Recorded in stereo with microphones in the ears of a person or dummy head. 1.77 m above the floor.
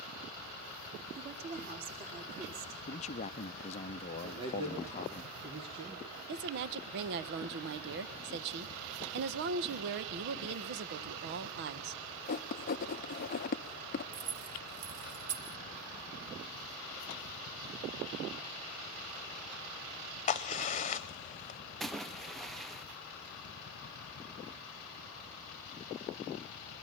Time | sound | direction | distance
1.1 | a woman speaking | 50° right (ahead or behind) | 5 m
2.9 | a man speaking | 40° left (ahead or behind) | 0.8 m
4.2 | a man speaking | 25° right (ahead or behind) | 4 m
6.3 | a woman speaking | 55° right (ahead or behind) | 1.5 m
12.3 | writing | 45° left (ahead or behind) | 0.7 m
14.1 | keys jangling | 35° right (ahead or behind) | 0.9 m
20.3 | a crack | 35° left (ahead or behind) | 0.9 m
21.8 | a splash | 5° left (ahead or behind) | 0.8 m